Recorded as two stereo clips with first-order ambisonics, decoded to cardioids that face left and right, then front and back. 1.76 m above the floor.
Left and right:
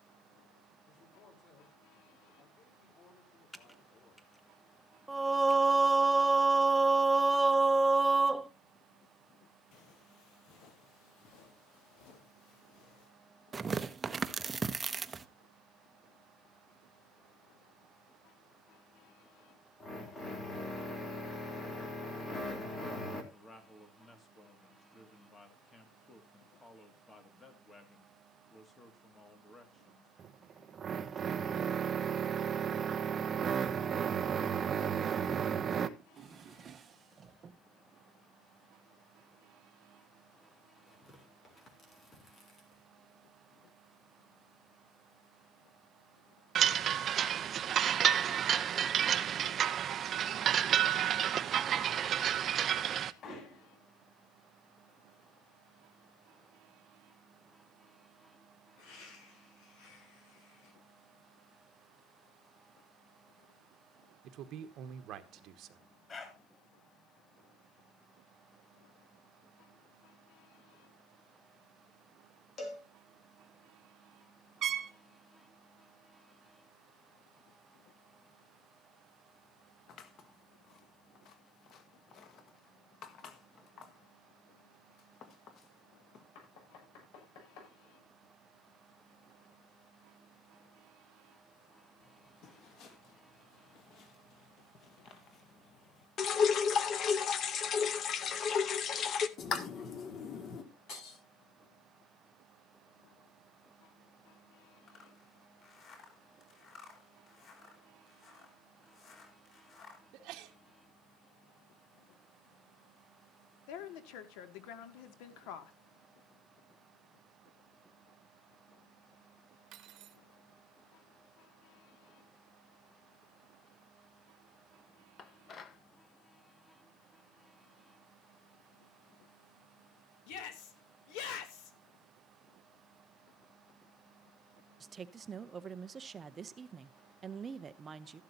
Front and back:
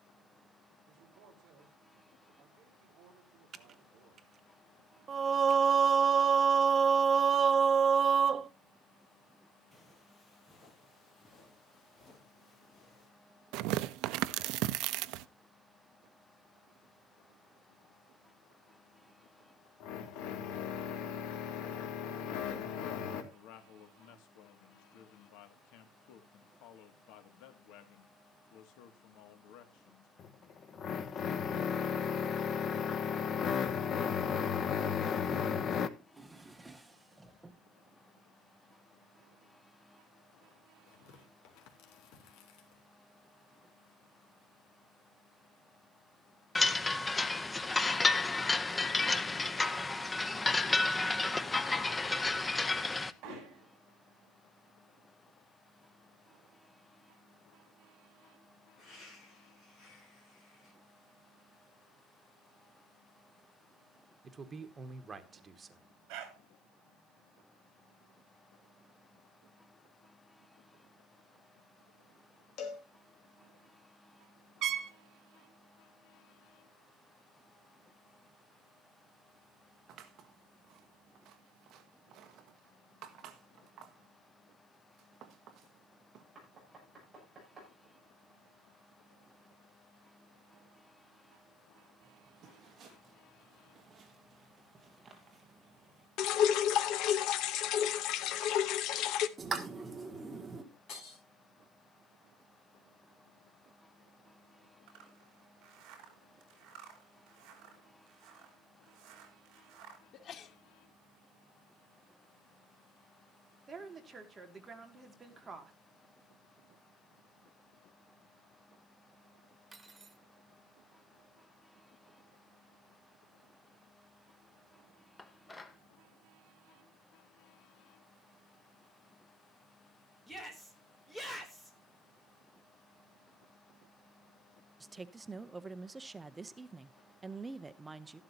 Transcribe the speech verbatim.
Was heard from all directions. It will be only right to do so. There in the churchyard, the ground has been crossed. Yes! Yes! Just take this note over to Missus Shadd this evening and leave it, mind you,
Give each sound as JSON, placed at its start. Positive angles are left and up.
{"t": 0.9, "sound": "a man speaking", "azimuth_deg": 135, "distance_m": 4.5}
{"t": 3.5, "sound": "typing on a keyboard", "azimuth_deg": 180, "distance_m": 0.8}
{"t": 5.1, "sound": "singing", "azimuth_deg": -160, "distance_m": 0.6}
{"t": 9.7, "sound": "footsteps", "azimuth_deg": 70, "distance_m": 2.5}
{"t": 13.5, "sound": "tearing paper", "azimuth_deg": -160, "distance_m": 0.6}
{"t": 19.8, "sound": "a drill", "azimuth_deg": 20, "distance_m": 2.5}
{"t": 23.3, "sound": "a man speaking", "azimuth_deg": 15, "distance_m": 2.0}
{"t": 30.2, "sound": "a drill", "azimuth_deg": -40, "distance_m": 0.8}
{"t": 36.0, "sound": "a drawer", "azimuth_deg": -110, "distance_m": 0.9}
{"t": 40.9, "sound": "tearing paper", "azimuth_deg": 20, "distance_m": 3.5}
{"t": 46.5, "sound": "a chime", "azimuth_deg": -75, "distance_m": 0.6}
{"t": 53.2, "sound": "hammering", "azimuth_deg": 145, "distance_m": 7.5}
{"t": 58.8, "sound": "laughter", "azimuth_deg": 75, "distance_m": 9.5}
{"t": 64.2, "sound": "a man speaking", "azimuth_deg": -115, "distance_m": 1.0}
{"t": 66.1, "sound": "a dog barking", "azimuth_deg": 155, "distance_m": 3.0}
{"t": 72.6, "sound": "a cowbell", "azimuth_deg": 30, "distance_m": 2.5}
{"t": 74.6, "sound": "a trumpet", "azimuth_deg": -140, "distance_m": 1.0}
{"t": 79.9, "sound": "scissors", "azimuth_deg": 140, "distance_m": 1.4}
{"t": 86.3, "sound": "knocking", "azimuth_deg": 100, "distance_m": 7.0}
{"t": 92.0, "sound": "footsteps", "azimuth_deg": 120, "distance_m": 3.5}
{"t": 96.2, "sound": "dripping", "azimuth_deg": 35, "distance_m": 0.8}
{"t": 99.4, "sound": "a pop", "azimuth_deg": 115, "distance_m": 1.5}
{"t": 100.9, "sound": "breaking glass", "azimuth_deg": 50, "distance_m": 9.5}
{"t": 104.9, "sound": "a zipper", "azimuth_deg": 145, "distance_m": 3.5}
{"t": 110.1, "sound": "a sneeze", "azimuth_deg": -55, "distance_m": 1.8}
{"t": 113.7, "sound": "a woman speaking", "azimuth_deg": 105, "distance_m": 2.0}
{"t": 119.7, "sound": "cutlery clinking", "azimuth_deg": -105, "distance_m": 1.3}
{"t": 125.2, "sound": "dishes clattering", "azimuth_deg": 65, "distance_m": 1.0}
{"t": 130.3, "sound": "a shout", "azimuth_deg": 85, "distance_m": 3.0}
{"t": 134.8, "sound": "a woman speaking", "azimuth_deg": -115, "distance_m": 0.6}